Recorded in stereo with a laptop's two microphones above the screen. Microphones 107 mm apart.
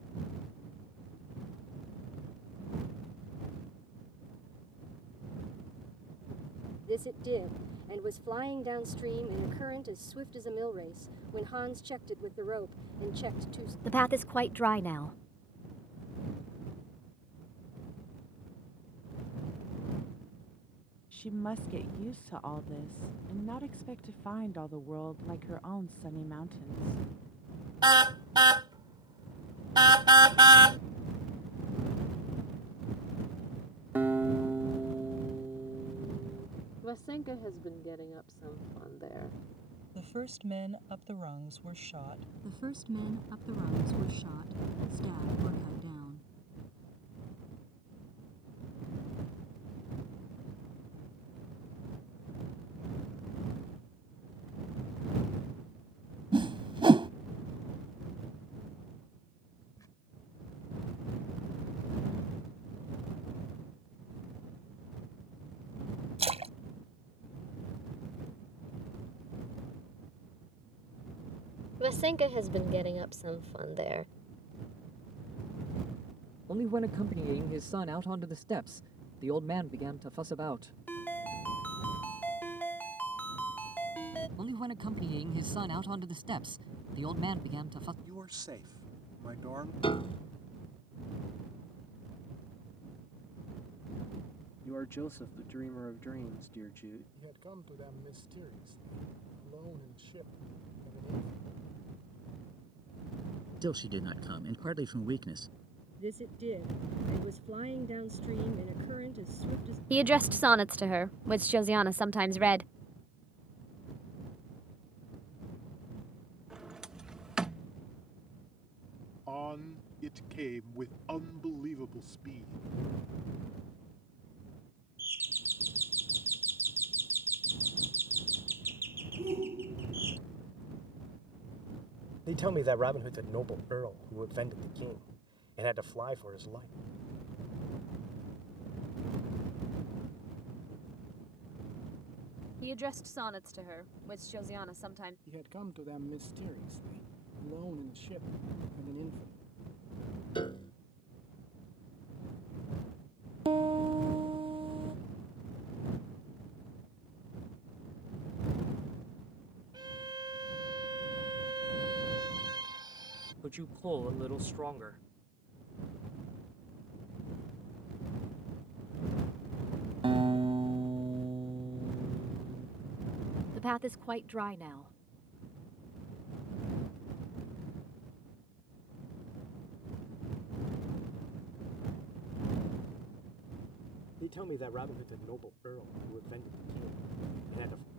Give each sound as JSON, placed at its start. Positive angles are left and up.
{"t": 6.9, "sound": "a woman speaking", "side_deg": -50}
{"t": 13.8, "sound": "a woman speaking", "side_deg": 20}
{"t": 21.1, "sound": "a woman speaking", "side_deg": 15}
{"t": 27.8, "sound": "a car horn", "side_deg": -45}
{"t": 34.0, "sound": "a guitar", "side_deg": -20}
{"t": 36.8, "sound": "a woman speaking", "side_deg": 40}
{"t": 40.0, "sound": "a woman speaking", "side_deg": -85}
{"t": 42.4, "sound": "a woman speaking", "side_deg": -45}
{"t": 56.3, "sound": "a whoosh", "side_deg": -50}
{"t": 59.8, "sound": "a squeak", "side_deg": 35}
{"t": 66.2, "sound": "a splash", "side_deg": -70}
{"t": 71.8, "sound": "a woman speaking", "side_deg": -85}
{"t": 76.5, "sound": "a man speaking", "side_deg": -40}
{"t": 80.9, "sound": "a ringtone", "side_deg": 15}
{"t": 84.4, "sound": "a man speaking", "side_deg": -50}
{"t": 88.0, "sound": "a man speaking", "side_deg": -40}
{"t": 89.8, "sound": "a piano", "side_deg": 55}
{"t": 94.6, "sound": "a man speaking", "side_deg": 25}
{"t": 97.2, "sound": "a man speaking", "side_deg": -55}
{"t": 103.6, "sound": "a man speaking", "side_deg": -40}
{"t": 106.0, "sound": "a woman speaking", "side_deg": -85}
{"t": 109.9, "sound": "a woman speaking", "side_deg": -15}
{"t": 116.5, "sound": "a sliding door", "side_deg": -5}
{"t": 119.3, "sound": "a man speaking", "side_deg": -5}
{"t": 125.0, "sound": "a doorbell", "side_deg": -20}
{"t": 129.2, "sound": "a shout", "side_deg": -70}
{"t": 132.3, "sound": "a man speaking", "side_deg": -50}
{"t": 142.6, "sound": "a woman speaking", "side_deg": -30}
{"t": 145.3, "sound": "a man speaking", "side_deg": -60}
{"t": 150.3, "sound": "a piano", "side_deg": 50}
{"t": 153.4, "sound": "a piano", "side_deg": -55}
{"t": 159.7, "sound": "a violin", "side_deg": -40}
{"t": 163.4, "sound": "a man speaking", "side_deg": -20}
{"t": 170.0, "sound": "a guitar", "side_deg": -55}
{"t": 173.6, "sound": "a woman speaking", "side_deg": -15}
{"t": 184.2, "sound": "a man speaking", "side_deg": 55}